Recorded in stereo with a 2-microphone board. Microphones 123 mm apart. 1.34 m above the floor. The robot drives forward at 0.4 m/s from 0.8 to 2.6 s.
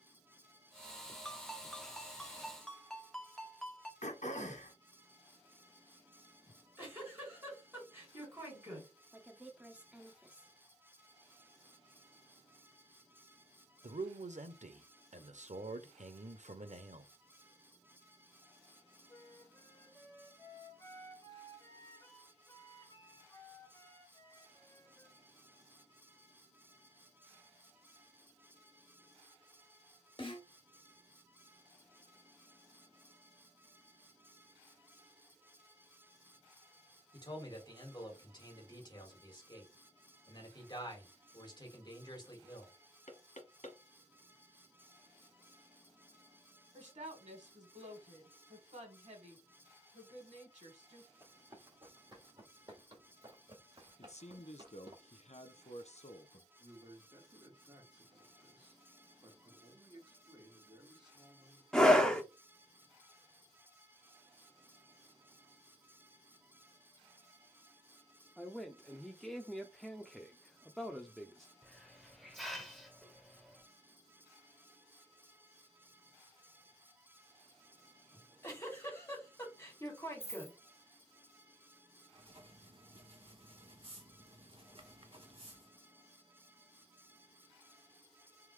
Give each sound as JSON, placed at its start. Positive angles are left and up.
{"t": 1.2, "sound": "a ringtone", "side_deg": 5, "distance_m": 0.6}
{"t": 4.0, "sound": "throat clearing", "side_deg": 85, "distance_m": 1.3}
{"t": 6.5, "sound": "a giggle", "side_deg": -20, "distance_m": 3.0}
{"t": 9.1, "sound": "a woman speaking", "side_deg": -10, "distance_m": 1.0}
{"t": 13.8, "sound": "a man speaking", "side_deg": -75, "distance_m": 0.6}
{"t": 19.1, "sound": "a flute", "side_deg": 25, "distance_m": 2.5}
{"t": 30.2, "sound": "a snare drum", "side_deg": 45, "distance_m": 1.8}
{"t": 37.1, "sound": "a man speaking", "side_deg": 35, "distance_m": 1.9}
{"t": 43.1, "sound": "knocking", "side_deg": 85, "distance_m": 1.2}
{"t": 46.7, "sound": "a woman speaking", "side_deg": -75, "distance_m": 1.6}
{"t": 51.2, "sound": "running footsteps", "side_deg": -30, "distance_m": 2.5}
{"t": 54.0, "sound": "a man speaking", "side_deg": 65, "distance_m": 0.6}
{"t": 56.6, "sound": "a man speaking", "side_deg": -35, "distance_m": 1.9}
{"t": 61.7, "sound": "a scream", "side_deg": 5, "distance_m": 0.9}
{"t": 68.4, "sound": "a man speaking", "side_deg": 0, "distance_m": 0.5}
{"t": 71.6, "sound": "a hiss", "side_deg": 0, "distance_m": 1.1}
{"t": 78.1, "sound": "a giggle", "side_deg": 20, "distance_m": 2.5}
{"t": 80.2, "sound": "a dropped coin", "side_deg": 55, "distance_m": 1.5}
{"t": 82.1, "sound": "writing", "side_deg": -45, "distance_m": 0.8}